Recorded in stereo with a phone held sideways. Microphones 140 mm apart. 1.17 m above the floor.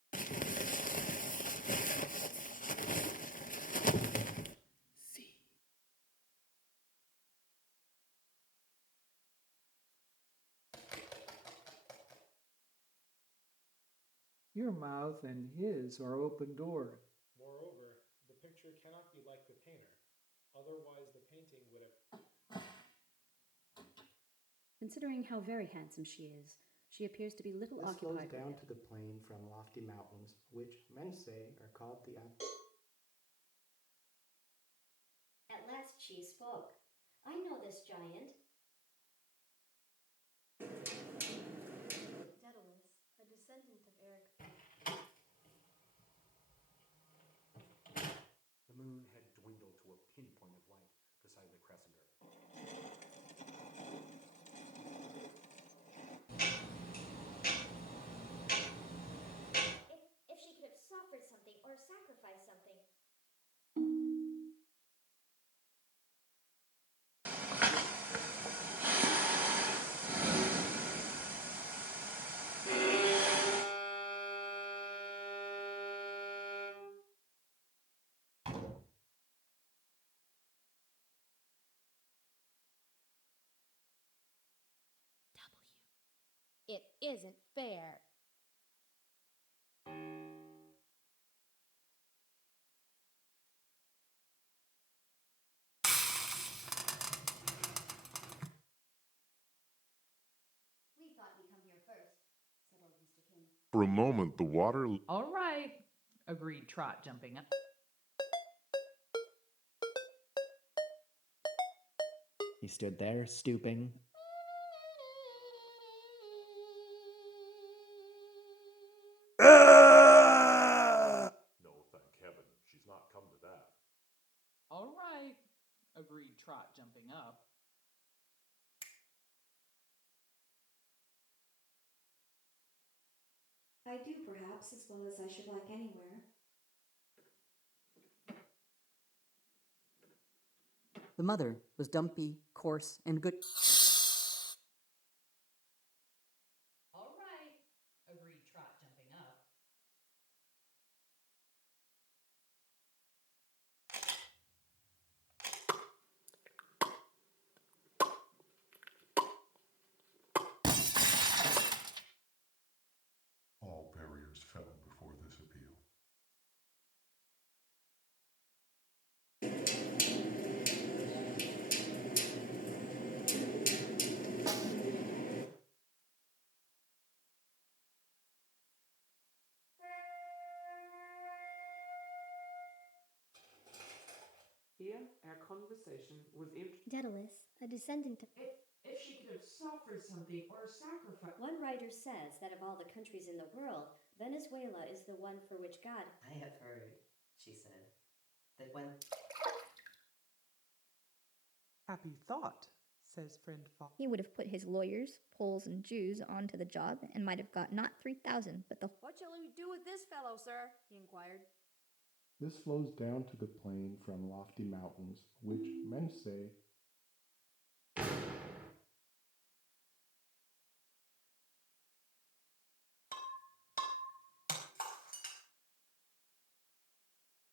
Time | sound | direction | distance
0.1 | crumpling | 65° left (ahead or behind) | 0.8 m
4.7 | whispering | 80° left | 1.2 m
10.7 | a bird | 25° left (ahead or behind) | 6 m
14.6 | a man speaking | 20° right (ahead or behind) | 1.9 m
17.4 | a man speaking | 50° left (ahead or behind) | 4.5 m
22.1 | a cupboard door | 30° left (ahead or behind) | 1.8 m
24.8 | a woman speaking | 85° right | 1.0 m
27.8 | a man speaking | 20° left (ahead or behind) | 3 m
32.4 | a cowbell | 50° left (ahead or behind) | 9 m
35.5 | a woman speaking | 85° left | 8.5 m
40.6 | knocking | 15° right (ahead or behind) | 3 m
42.4 | a woman speaking | 20° right (ahead or behind) | 5.5 m
44.4 | a door slam | 70° left (ahead or behind) | 4 m
48.7 | a man speaking | 20° left (ahead or behind) | 4.5 m
52.2 | crushing | 55° left (ahead or behind) | 1.6 m
56.3 | ticking | 85° left | 5 m
59.9 | a woman speaking | 40° left (ahead or behind) | 5 m
63.8 | a ringtone | 65° right (ahead or behind) | 1.8 m
67.2 | breathing | 10° right (ahead or behind) | 3.5 m
72.7 | a violin | 35° left (ahead or behind) | 3.5 m
78.5 | a door slam | 35° right (ahead or behind) | 5.5 m
85.3 | whispering | 5° right (ahead or behind) | 0.8 m
86.7 | a woman speaking | 30° left (ahead or behind) | 0.8 m
89.9 | a piano | 35° left (ahead or behind) | 4.5 m
95.8 | frying | centre (ahead or behind) | 1.6 m
101.0 | a woman speaking | 70° left (ahead or behind) | 8.5 m
103.7 | a man speaking | 5° right (ahead or behind) | 0.5 m
105.1 | a woman speaking | 10° right (ahead or behind) | 1.3 m
107.5 | a ringtone | 30° left (ahead or behind) | 0.5 m
112.6 | a man speaking | 45° left (ahead or behind) | 0.6 m
114.1 | singing | 30° left (ahead or behind) | 1.5 m
119.4 | a shout | 20° left (ahead or behind) | 0.6 m
121.6 | a man speaking | 20° left (ahead or behind) | 3.5 m
124.7 | a woman speaking | 35° left (ahead or behind) | 2 m
128.8 | a finger snap | 35° left (ahead or behind) | 1.7 m
133.8 | a woman speaking | 65° left (ahead or behind) | 4.5 m
137.2 | a drawer | centre (ahead or behind) | 8 m
141.2 | a man speaking | 20° left (ahead or behind) | 0.6 m
143.4 | laughter | 30° left (ahead or behind) | 0.7 m
146.9 | a woman speaking | 85° left | 8 m
153.9 | a camera shutter | 15° right (ahead or behind) | 3.5 m
155.7 | a pop | 10° right (ahead or behind) | 1.6 m
160.6 | breaking glass | 30° right (ahead or behind) | 1.4 m
163.6 | a man speaking | 25° left (ahead or behind) | 5.5 m
169.4 | knocking | 70° left (ahead or behind) | 2 m
174.5 | a snare drum | 25° right (ahead or behind) | 0.9 m
179.8 | a flute | 65° left (ahead or behind) | 5 m
183.3 | cutlery clinking | 25° right (ahead or behind) | 4.5 m
184.8 | a woman speaking | centre (ahead or behind) | 3.5 m
186.9 | a woman speaking | 60° left (ahead or behind) | 1.1 m
188.4 | a woman speaking | 75° left (ahead or behind) | 9 m
191.4 | a woman speaking | 45° left (ahead or behind) | 3 m
196.2 | a man speaking | 40° left (ahead or behind) | 9 m
199.0 | a splash | 30° right (ahead or behind) | 2.5 m
201.9 | a woman speaking | 25° right (ahead or behind) | 1.0 m
204.0 | a woman speaking | 70° right (ahead or behind) | 0.5 m
209.0 | a woman speaking | 15° right (ahead or behind) | 1.2 m
212.4 | a man speaking | 35° left (ahead or behind) | 1.4 m
215.5 | a ringtone | 65° right (ahead or behind) | 1.3 m
218.0 | an explosion | 10° right (ahead or behind) | 3 m
223.1 | breaking glass | 75° left (ahead or behind) | 4.5 m